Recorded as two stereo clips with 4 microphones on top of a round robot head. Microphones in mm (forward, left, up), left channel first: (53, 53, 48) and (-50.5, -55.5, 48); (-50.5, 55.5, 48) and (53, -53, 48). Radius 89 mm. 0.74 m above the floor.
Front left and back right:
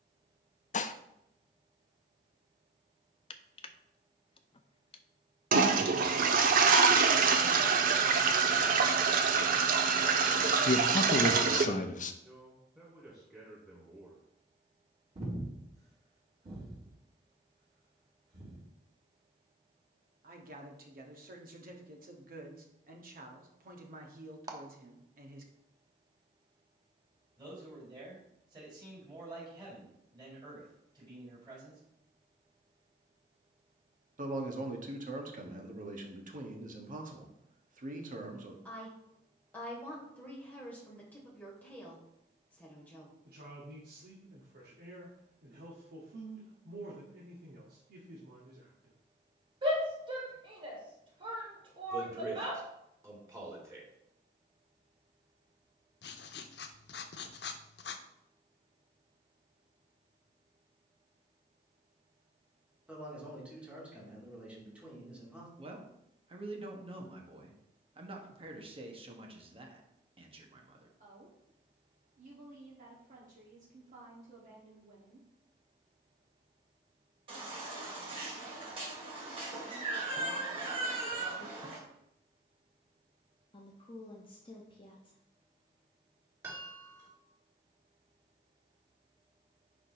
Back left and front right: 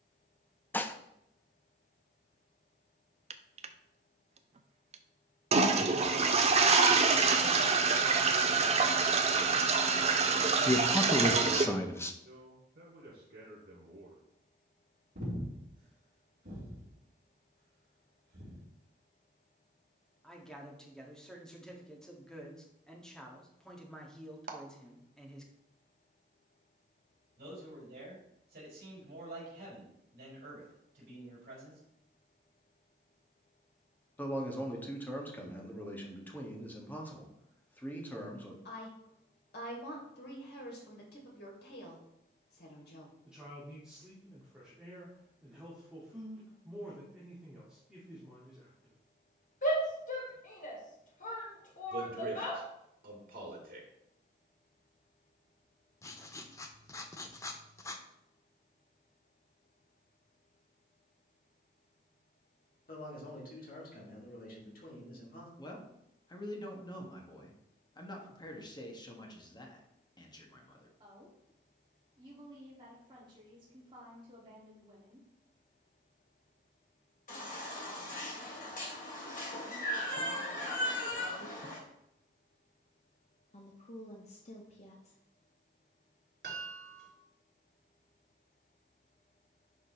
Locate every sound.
0.7 s dishes clattering: 60° left, 0.6 m
3.3 s crushing: 5° right, 0.6 m
5.5 s a toilet flushing: 100° right, 0.7 m
10.7 s a man speaking: 60° left, 0.7 m
12.2 s a man speaking: 50° right, 2.5 m
15.2 s breathing: 80° right, 4 m
20.2 s a man speaking: 140° right, 1.6 m
24.5 s a clap: 65° right, 1.1 m
27.4 s a man speaking: 70° right, 4 m
34.2 s a man speaking: 150° right, 1.5 m
38.6 s a woman speaking: 125° left, 3 m
43.2 s a man speaking: 130° right, 1.7 m
49.6 s a shout: 170° left, 2.5 m
51.9 s a man speaking: 65° right, 3 m
56.0 s writing: 60° left, 0.6 m
62.9 s a man speaking: 145° left, 2.5 m
65.6 s a man speaking: 175° right, 1.5 m
71.0 s a woman speaking: 105° right, 1.9 m
77.3 s a baby crying: 170° left, 3 m
83.5 s a woman speaking: 100° left, 1.1 m
86.4 s a chime: 65° right, 4 m